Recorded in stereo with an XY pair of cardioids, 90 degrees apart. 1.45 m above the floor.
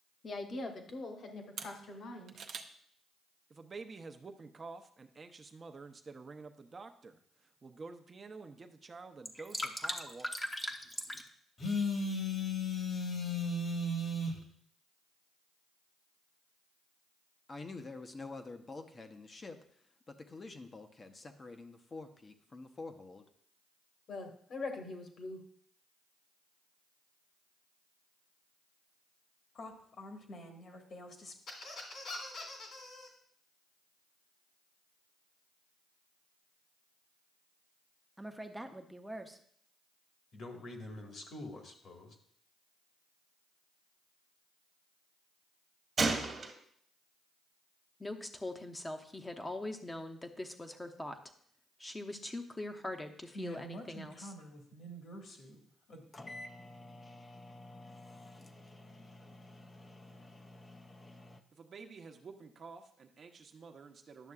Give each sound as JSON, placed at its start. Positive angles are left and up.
{"t": 0.2, "sound": "a woman speaking", "azimuth_deg": 40, "distance_m": 0.8}
{"t": 1.6, "sound": "a camera shutter", "azimuth_deg": -65, "distance_m": 0.7}
{"t": 3.5, "sound": "a man speaking", "azimuth_deg": -35, "distance_m": 0.7}
{"t": 9.2, "sound": "dripping", "azimuth_deg": 20, "distance_m": 0.8}
{"t": 11.6, "sound": "a phone buzzing", "azimuth_deg": 45, "distance_m": 1.4}
{"t": 17.5, "sound": "a man speaking", "azimuth_deg": 30, "distance_m": 0.8}
{"t": 24.1, "sound": "a woman speaking", "azimuth_deg": 55, "distance_m": 1.5}
{"t": 29.6, "sound": "a woman speaking", "azimuth_deg": 55, "distance_m": 1.5}
{"t": 31.5, "sound": "a squeak", "azimuth_deg": 60, "distance_m": 2.0}
{"t": 38.2, "sound": "a woman speaking", "azimuth_deg": -10, "distance_m": 0.8}
{"t": 40.3, "sound": "a man speaking", "azimuth_deg": 60, "distance_m": 1.6}
{"t": 46.0, "sound": "a gunshot", "azimuth_deg": -40, "distance_m": 1.5}
{"t": 48.0, "sound": "a woman speaking", "azimuth_deg": 15, "distance_m": 0.8}
{"t": 53.3, "sound": "a woman speaking", "azimuth_deg": 60, "distance_m": 1.7}
{"t": 56.1, "sound": "a microwave", "azimuth_deg": 25, "distance_m": 0.6}
{"t": 61.5, "sound": "a man speaking", "azimuth_deg": -50, "distance_m": 0.9}